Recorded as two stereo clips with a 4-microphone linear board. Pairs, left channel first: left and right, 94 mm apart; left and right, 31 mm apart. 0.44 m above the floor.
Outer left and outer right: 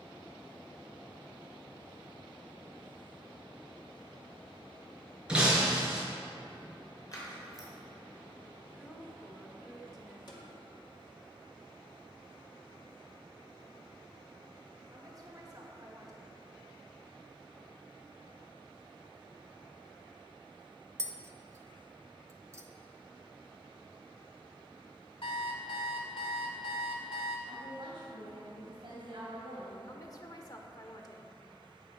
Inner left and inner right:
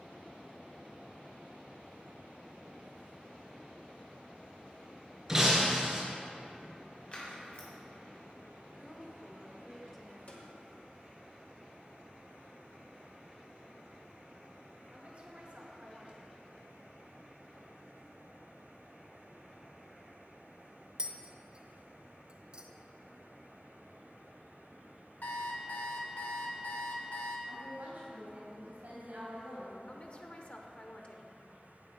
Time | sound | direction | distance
5.3 | breaking glass | 10° right (ahead or behind) | 2.5 m
7.1 | scissors | 40° left (ahead or behind) | 2.5 m
8.7 | a woman speaking | 5° left (ahead or behind) | 1.0 m
10.3 | tapping | 50° left (ahead or behind) | 1.4 m
14.9 | a woman speaking | 45° right (ahead or behind) | 1.5 m
21.0 | tapping | 30° right (ahead or behind) | 0.7 m
25.2 | an alarm clock | 65° left (ahead or behind) | 1.2 m
27.5 | a woman speaking | 65° right (ahead or behind) | 2.5 m
29.9 | a woman speaking | 40° left (ahead or behind) | 0.9 m